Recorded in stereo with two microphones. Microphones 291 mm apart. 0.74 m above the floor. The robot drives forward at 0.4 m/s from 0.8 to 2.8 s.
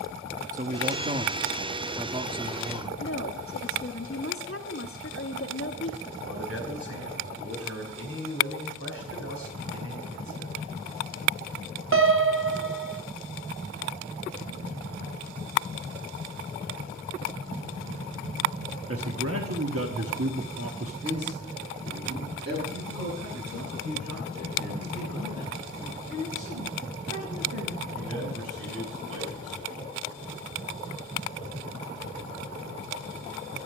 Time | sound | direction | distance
0.5 | a man speaking | 30° right (ahead or behind) | 0.7 m
3.0 | a woman speaking | 50° left (ahead or behind) | 1.2 m
6.2 | a man speaking | 55° right (ahead or behind) | 4.5 m
11.9 | a piano | 50° right (ahead or behind) | 0.5 m
18.9 | a man speaking | 50° right (ahead or behind) | 1.1 m
21.0 | a man speaking | 40° right (ahead or behind) | 8 m
22.7 | a man speaking | 70° right (ahead or behind) | 8 m
26.1 | a woman speaking | 45° right (ahead or behind) | 8 m
27.9 | a man speaking | 45° right (ahead or behind) | 6.5 m